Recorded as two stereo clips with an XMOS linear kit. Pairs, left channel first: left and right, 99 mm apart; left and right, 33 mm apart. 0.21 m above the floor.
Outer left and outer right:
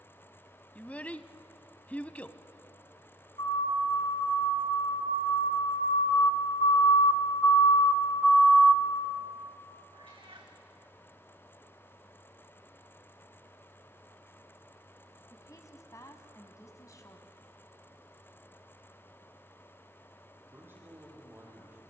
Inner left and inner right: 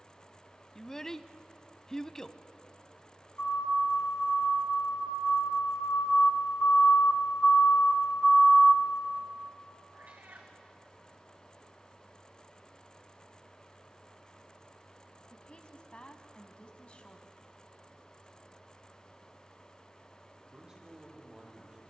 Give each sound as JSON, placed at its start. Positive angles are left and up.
{"t": 0.8, "sound": "a child speaking", "side_deg": 15, "distance_m": 0.6}
{"t": 3.4, "sound": "a siren", "side_deg": 75, "distance_m": 4.5}
{"t": 9.9, "sound": "a cat meowing", "side_deg": -65, "distance_m": 2.5}
{"t": 15.3, "sound": "a woman speaking", "side_deg": 35, "distance_m": 1.9}
{"t": 20.4, "sound": "a man speaking", "side_deg": -25, "distance_m": 6.5}